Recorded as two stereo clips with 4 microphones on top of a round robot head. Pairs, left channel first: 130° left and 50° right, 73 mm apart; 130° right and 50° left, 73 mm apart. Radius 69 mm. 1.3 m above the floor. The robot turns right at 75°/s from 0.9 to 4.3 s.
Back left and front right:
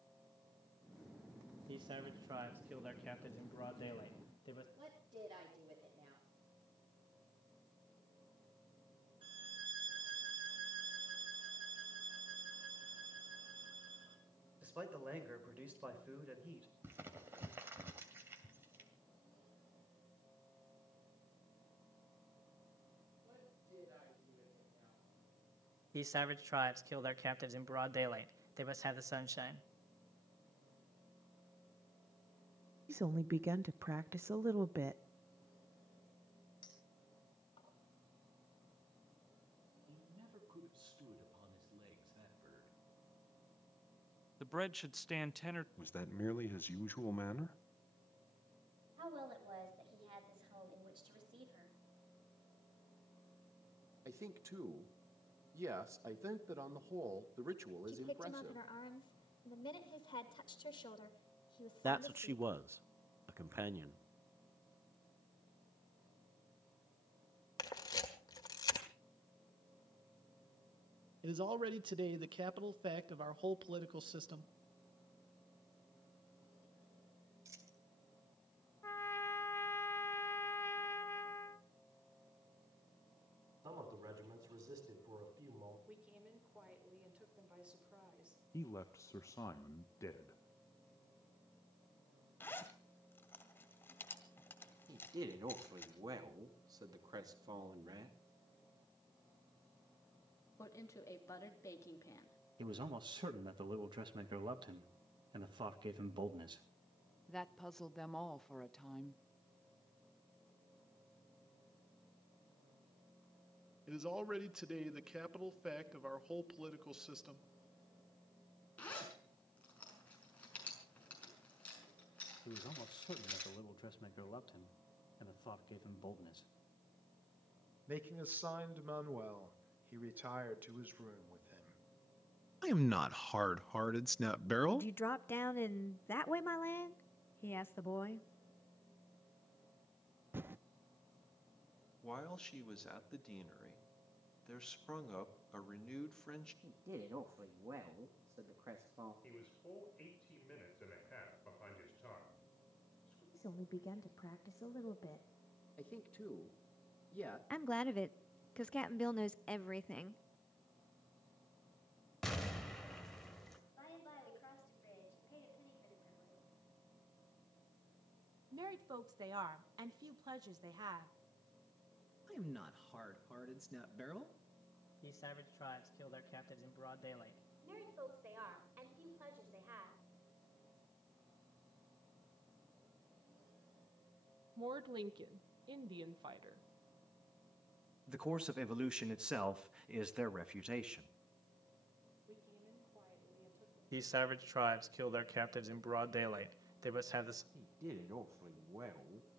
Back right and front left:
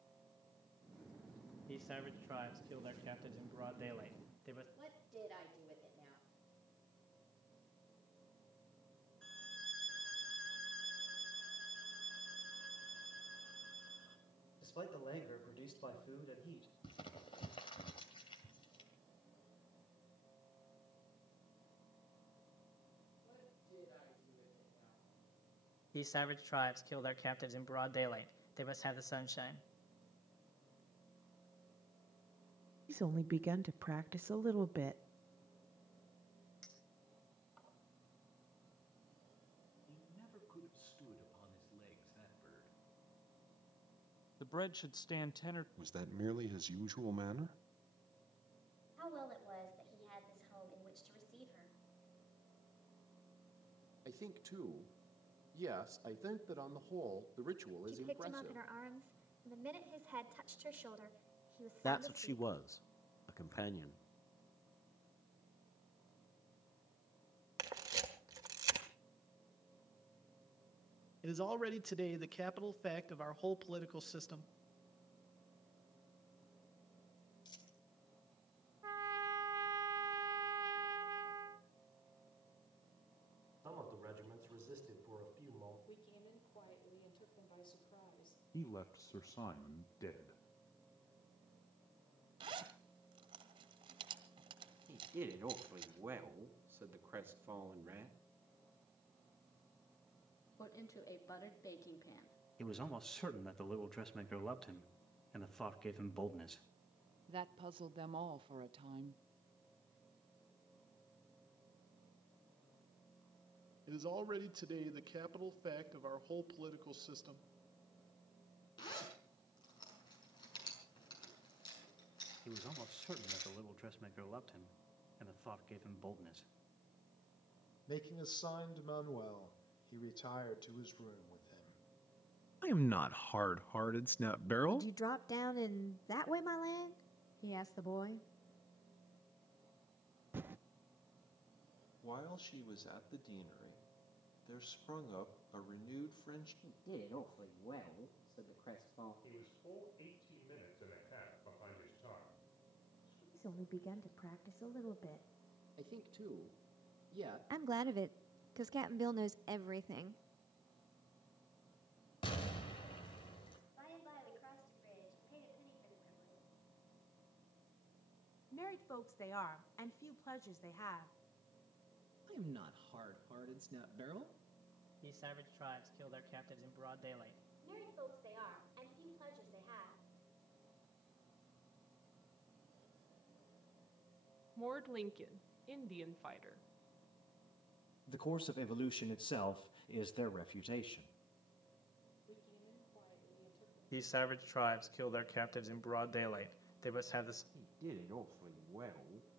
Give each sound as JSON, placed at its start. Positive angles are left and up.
{"t": 1.7, "sound": "a man speaking", "azimuth_deg": -55, "distance_m": 1.5}
{"t": 4.8, "sound": "a woman speaking", "azimuth_deg": -40, "distance_m": 4.0}
{"t": 9.2, "sound": "a violin", "azimuth_deg": -50, "distance_m": 3.0}
{"t": 14.6, "sound": "a man speaking", "azimuth_deg": -120, "distance_m": 5.0}
{"t": 16.8, "sound": "crumpling", "azimuth_deg": -110, "distance_m": 1.9}
{"t": 23.2, "sound": "a woman speaking", "azimuth_deg": -95, "distance_m": 8.0}
{"t": 25.9, "sound": "a man speaking", "azimuth_deg": -90, "distance_m": 1.1}
{"t": 32.9, "sound": "a woman speaking", "azimuth_deg": -5, "distance_m": 0.6}
{"t": 36.6, "sound": "a clink", "azimuth_deg": 150, "distance_m": 6.5}
{"t": 39.9, "sound": "a man speaking", "azimuth_deg": -60, "distance_m": 3.5}
{"t": 44.4, "sound": "a man speaking", "azimuth_deg": -140, "distance_m": 0.6}
{"t": 45.8, "sound": "a man speaking", "azimuth_deg": 65, "distance_m": 1.1}
{"t": 49.0, "sound": "a woman speaking", "azimuth_deg": -45, "distance_m": 7.5}
{"t": 54.0, "sound": "a man speaking", "azimuth_deg": 0, "distance_m": 1.9}
{"t": 57.9, "sound": "a woman speaking", "azimuth_deg": 125, "distance_m": 2.5}
{"t": 61.8, "sound": "a man speaking", "azimuth_deg": -95, "distance_m": 0.7}
{"t": 67.6, "sound": "a camera shutter", "azimuth_deg": 95, "distance_m": 1.6}
{"t": 71.2, "sound": "a man speaking", "azimuth_deg": -45, "distance_m": 1.0}
{"t": 77.5, "sound": "a dropped coin", "azimuth_deg": -100, "distance_m": 2.0}
{"t": 78.8, "sound": "a trumpet", "azimuth_deg": 80, "distance_m": 0.8}
{"t": 83.6, "sound": "a man speaking", "azimuth_deg": -15, "distance_m": 9.0}
{"t": 85.9, "sound": "a woman speaking", "azimuth_deg": -125, "distance_m": 5.0}
{"t": 88.5, "sound": "a man speaking", "azimuth_deg": -175, "distance_m": 1.0}
{"t": 92.4, "sound": "a zipper", "azimuth_deg": 65, "distance_m": 2.0}
{"t": 94.9, "sound": "a man speaking", "azimuth_deg": -15, "distance_m": 2.5}
{"t": 100.6, "sound": "a woman speaking", "azimuth_deg": -175, "distance_m": 3.0}
{"t": 102.6, "sound": "a man speaking", "azimuth_deg": -45, "distance_m": 2.5}
{"t": 107.3, "sound": "a woman speaking", "azimuth_deg": 45, "distance_m": 0.8}
{"t": 113.9, "sound": "a man speaking", "azimuth_deg": 35, "distance_m": 1.8}
{"t": 118.8, "sound": "a zipper", "azimuth_deg": -160, "distance_m": 5.5}
{"t": 122.5, "sound": "a man speaking", "azimuth_deg": 130, "distance_m": 1.7}
{"t": 127.9, "sound": "a man speaking", "azimuth_deg": -115, "distance_m": 2.0}
{"t": 132.6, "sound": "a man speaking", "azimuth_deg": -145, "distance_m": 0.5}
{"t": 134.7, "sound": "a woman speaking", "azimuth_deg": -170, "distance_m": 0.9}
{"t": 140.3, "sound": "typing on a keyboard", "azimuth_deg": 0, "distance_m": 0.5}
{"t": 142.0, "sound": "a man speaking", "azimuth_deg": -150, "distance_m": 2.5}
{"t": 146.6, "sound": "a man speaking", "azimuth_deg": -105, "distance_m": 2.5}
{"t": 149.2, "sound": "a man speaking", "azimuth_deg": -155, "distance_m": 5.5}
{"t": 153.3, "sound": "a woman speaking", "azimuth_deg": 175, "distance_m": 1.8}
{"t": 155.8, "sound": "a man speaking", "azimuth_deg": 50, "distance_m": 1.4}
{"t": 157.5, "sound": "a woman speaking", "azimuth_deg": 55, "distance_m": 0.7}
{"t": 162.2, "sound": "an explosion", "azimuth_deg": -145, "distance_m": 2.5}
{"t": 163.8, "sound": "a woman speaking", "azimuth_deg": -175, "distance_m": 9.5}
{"t": 168.5, "sound": "a woman speaking", "azimuth_deg": -80, "distance_m": 1.7}
{"t": 172.3, "sound": "a man speaking", "azimuth_deg": 40, "distance_m": 1.4}
{"t": 175.0, "sound": "a man speaking", "azimuth_deg": 95, "distance_m": 1.3}
{"t": 177.6, "sound": "a woman speaking", "azimuth_deg": 0, "distance_m": 4.5}
{"t": 184.6, "sound": "a woman speaking", "azimuth_deg": -35, "distance_m": 1.3}
{"t": 188.1, "sound": "a man speaking", "azimuth_deg": -130, "distance_m": 1.7}
{"t": 192.3, "sound": "a woman speaking", "azimuth_deg": -110, "distance_m": 5.5}
{"t": 193.9, "sound": "a man speaking", "azimuth_deg": -90, "distance_m": 1.2}
{"t": 197.5, "sound": "a man speaking", "azimuth_deg": 0, "distance_m": 1.8}